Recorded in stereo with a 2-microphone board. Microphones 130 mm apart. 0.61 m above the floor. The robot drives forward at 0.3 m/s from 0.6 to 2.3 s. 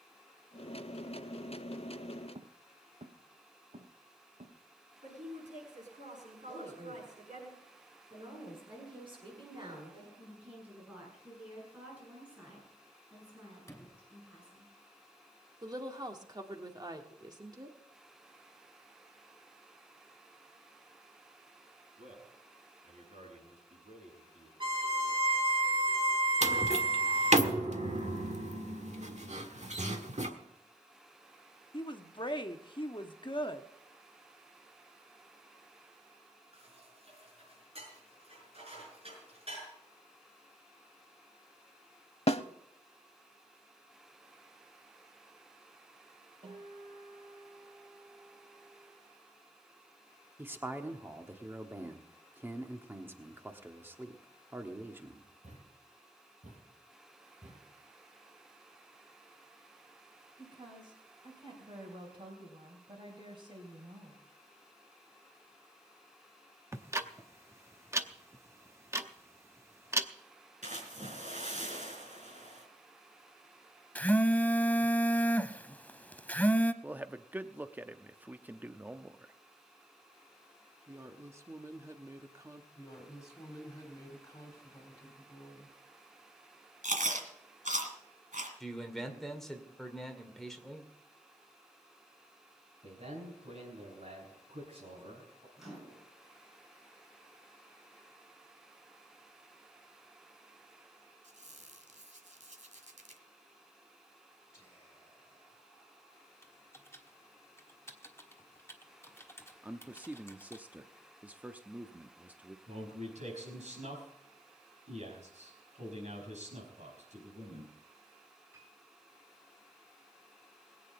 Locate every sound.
2.4 s footsteps: 50° right (ahead or behind), 1.3 m; by 4.5 s 70° right (ahead or behind), 2.5 m
5.0 s a woman speaking: 75° right (ahead or behind), 7 m
6.5 s a woman speaking: 40° right (ahead or behind), 7.5 m
10.2 s a woman speaking: 10° right (ahead or behind), 8 m
13.7 s a sliding door: 20° left (ahead or behind), 2.5 m
15.6 s a woman speaking: 30° right (ahead or behind), 1.5 m
22.0 s a man speaking: 70° right (ahead or behind), 5 m
24.6 s a violin: 45° right (ahead or behind), 1.8 m
26.4 s a door slam: 60° right (ahead or behind), 1.4 m
31.7 s a woman speaking: 40° left (ahead or behind), 0.9 m
36.5 s dishes clattering: 50° right (ahead or behind), 6 m
42.3 s a snare drum: 50° left (ahead or behind), 0.6 m
46.4 s a guitar: 40° right (ahead or behind), 7 m
50.4 s a man speaking: 15° right (ahead or behind), 1.3 m
55.4 s a thud: 75° right (ahead or behind), 6.5 m
60.4 s a woman speaking: 50° right (ahead or behind), 3.5 m
66.7 s ticking: 20° right (ahead or behind), 0.8 m
70.6 s a splash: 70° right (ahead or behind), 3 m
74.0 s a phone buzzing: 15° left (ahead or behind), 0.5 m
76.8 s a man speaking: 15° right (ahead or behind), 0.6 m
80.9 s a woman speaking: 20° right (ahead or behind), 0.9 m
82.8 s a woman speaking: 25° left (ahead or behind), 3.5 m
86.8 s chewing: 85° right, 2.5 m
88.6 s a man speaking: centre (ahead or behind), 2 m
92.8 s a man speaking: 65° right (ahead or behind), 4 m
95.6 s a microwave: 5° right (ahead or behind), 6 m
101.2 s a squeak: 75° right (ahead or behind), 2.0 m
104.5 s whispering: 20° left (ahead or behind), 5.5 m
106.4 s typing on a keyboard: 20° left (ahead or behind), 1.3 m
109.6 s a man speaking: 10° right (ahead or behind), 0.6 m
112.7 s a man speaking: 65° right (ahead or behind), 5.5 m
118.5 s a piano: 20° right (ahead or behind), 3.5 m